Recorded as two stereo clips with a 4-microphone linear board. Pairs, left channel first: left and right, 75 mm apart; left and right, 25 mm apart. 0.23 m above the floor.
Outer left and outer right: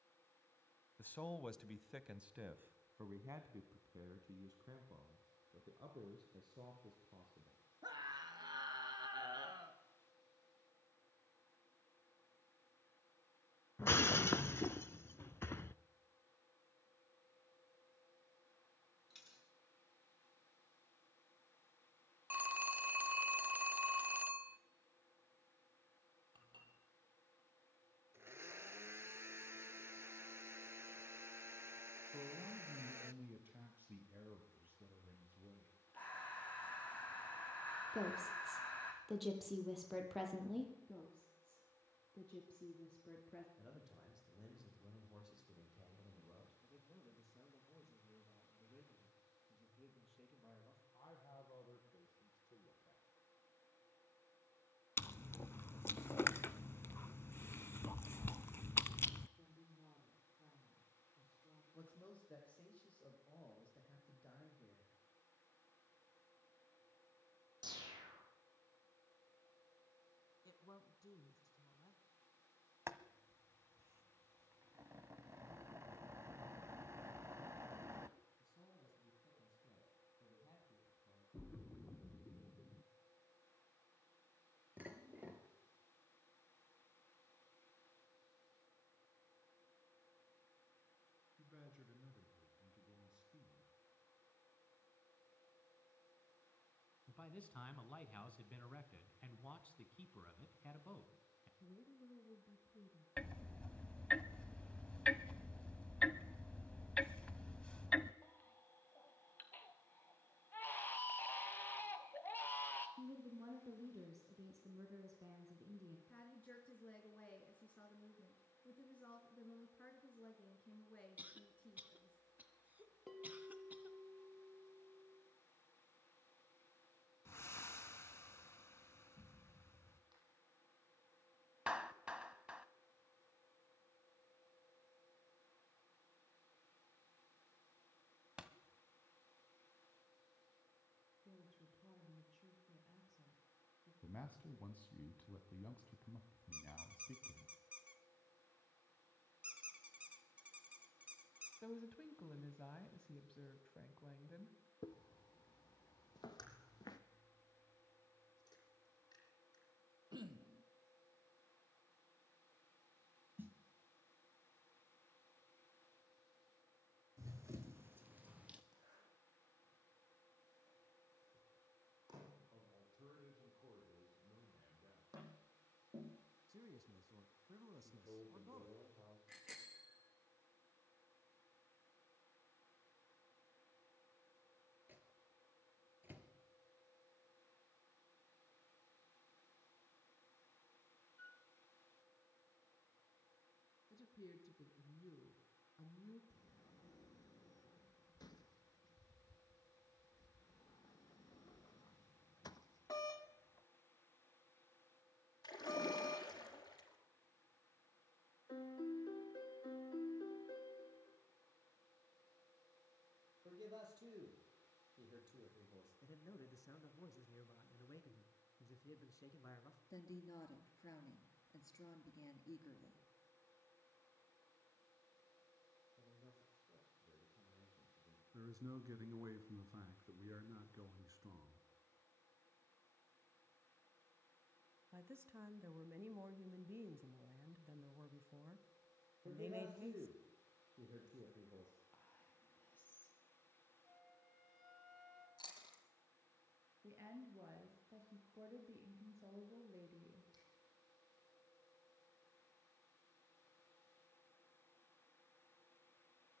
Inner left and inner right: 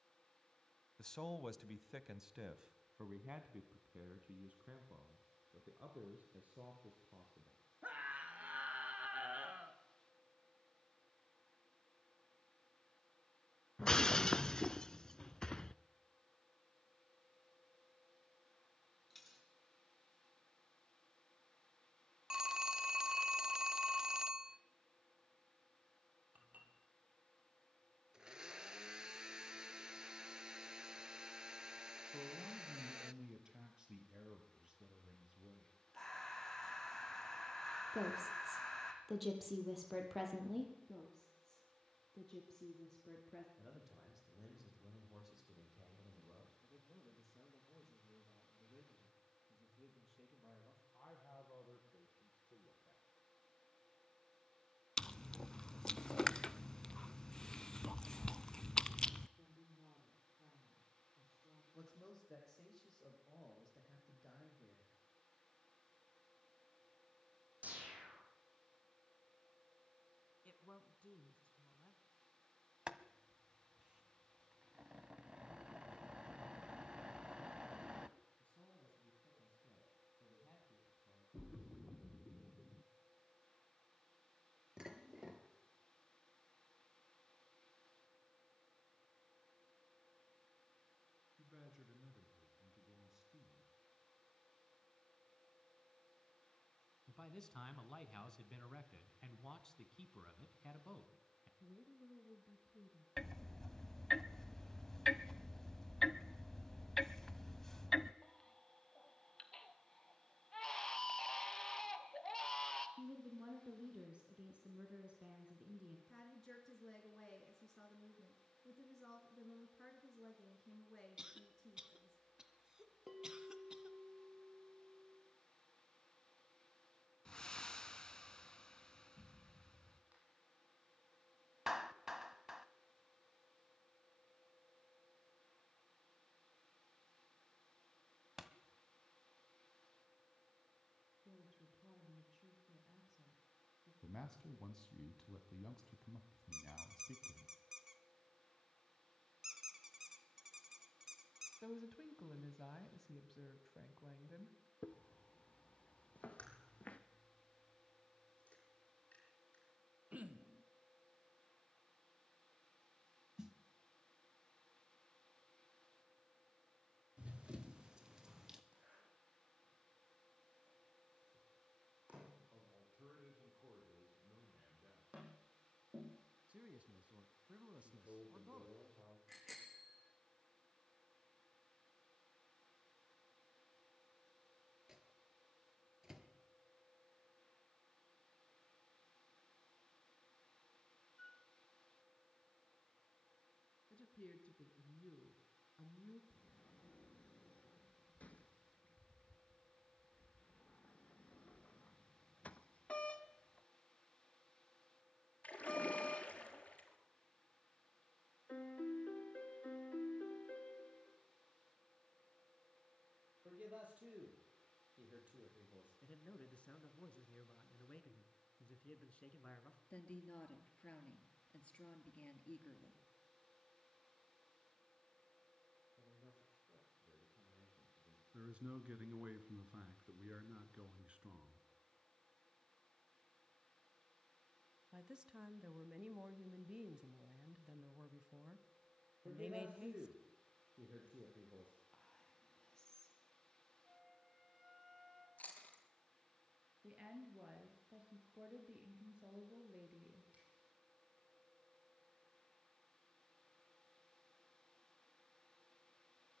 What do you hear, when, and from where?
1.0 s a man speaking: 25° left (ahead or behind), 1.1 m; by 7.6 s 70° right (ahead or behind), 4 m
7.8 s a scream: 65° right (ahead or behind), 3.5 m
13.8 s breaking glass: 30° left (ahead or behind), 0.5 m
19.1 s a dropped coin: 5° right (ahead or behind), 9 m
22.3 s a phone ringing: 25° right (ahead or behind), 1.0 m
26.4 s dishes clattering: 80° right, 4 m
28.1 s a blender: 30° right (ahead or behind), 0.9 m
32.1 s a man speaking: 25° right (ahead or behind), 5 m
35.9 s breathing: 20° left (ahead or behind), 5.5 m
37.9 s a woman speaking: centre (ahead or behind), 6 m
40.9 s a woman speaking: 15° left (ahead or behind), 4 m
43.6 s a man speaking: 10° right (ahead or behind), 9 m
46.6 s a man speaking: centre (ahead or behind), 7 m
50.9 s a man speaking: 50° left (ahead or behind), 6 m
55.0 s chewing: 30° left (ahead or behind), 0.7 m
59.4 s a woman speaking: 5° left (ahead or behind), 7 m
61.7 s a man speaking: 20° left (ahead or behind), 8.5 m
67.6 s a whoosh: 75° right (ahead or behind), 6 m
70.5 s a woman speaking: 55° left (ahead or behind), 2.5 m
72.9 s boiling: 35° right (ahead or behind), 1.3 m
78.4 s a man speaking: 55° left (ahead or behind), 7.5 m
81.3 s a splash: 25° left (ahead or behind), 1.0 m
84.8 s dishes clattering: 20° right (ahead or behind), 3.5 m
91.4 s a man speaking: 10° right (ahead or behind), 4 m
97.1 s a man speaking: 20° left (ahead or behind), 2.5 m
101.6 s a woman speaking: 35° left (ahead or behind), 3 m
103.2 s ticking: 15° left (ahead or behind), 1.0 m
108.2 s a baby crying: 25° left (ahead or behind), 1.9 m
113.0 s a woman speaking: 40° right (ahead or behind), 3.5 m
116.1 s a woman speaking: 20° left (ahead or behind), 4 m
121.2 s a cough: 20° right (ahead or behind), 2.0 m
123.1 s a bell: centre (ahead or behind), 2.5 m
127.2 s breathing: 35° left (ahead or behind), 1.2 m
130.1 s a finger snap: 80° right, 9.5 m
131.7 s a clap: 15° right (ahead or behind), 1.2 m
138.4 s a pop: 15° right (ahead or behind), 1.9 m
141.2 s a woman speaking: centre (ahead or behind), 6 m
144.0 s a man speaking: 20° left (ahead or behind), 1.9 m
146.5 s a squeak: 15° right (ahead or behind), 1.6 m
151.6 s a woman speaking: 15° left (ahead or behind), 1.7 m
154.8 s footsteps: 80° left, 1.5 m; by 157.0 s 60° left (ahead or behind), 2.5 m
156.4 s a crack: 60° left (ahead or behind), 6.5 m
160.1 s throat clearing: 65° right (ahead or behind), 1.2 m
163.4 s a snare drum: 25° right (ahead or behind), 1.5 m
167.2 s running footsteps: 40° right (ahead or behind), 3.5 m; by 168.6 s 15° right (ahead or behind), 3 m
168.7 s a zipper: 65° right (ahead or behind), 9 m
172.5 s a man speaking: 70° right (ahead or behind), 8.5 m
175.1 s tapping: 60° right (ahead or behind), 9.5 m
176.5 s a man speaking: 55° right (ahead or behind), 1.5 m
177.8 s a man speaking: 25° right (ahead or behind), 8 m
179.3 s a bicycle bell: 5° right (ahead or behind), 9.5 m
184.9 s a microwave: 25° right (ahead or behind), 3 m
191.2 s a flute: 20° left (ahead or behind), 1.6 m
193.9 s a woman speaking: 50° left (ahead or behind), 3.5 m
196.3 s a sliding door: 60° left (ahead or behind), 0.9 m
202.9 s a doorbell: 50° left (ahead or behind), 2 m
205.4 s a splash: 65° left (ahead or behind), 4 m
208.5 s a piano: 70° left (ahead or behind), 1.2 m
213.4 s a man speaking: 60° right (ahead or behind), 7.5 m
216.0 s a man speaking: 45° left (ahead or behind), 3 m
219.9 s a woman speaking: 50° left (ahead or behind), 4 m
226.0 s a man speaking: 30° right (ahead or behind), 7 m
228.3 s a man speaking: 50° right (ahead or behind), 2.5 m
234.9 s a woman speaking: 35° right (ahead or behind), 1.2 m
239.2 s a man speaking: 70° right (ahead or behind), 6 m
241.9 s whispering: 25° left (ahead or behind), 7 m
243.8 s a flute: centre (ahead or behind), 6 m
245.4 s chewing: 70° left (ahead or behind), 4.5 m
246.8 s a woman speaking: 40° right (ahead or behind), 5 m
250.3 s a finger snap: 65° right (ahead or behind), 9 m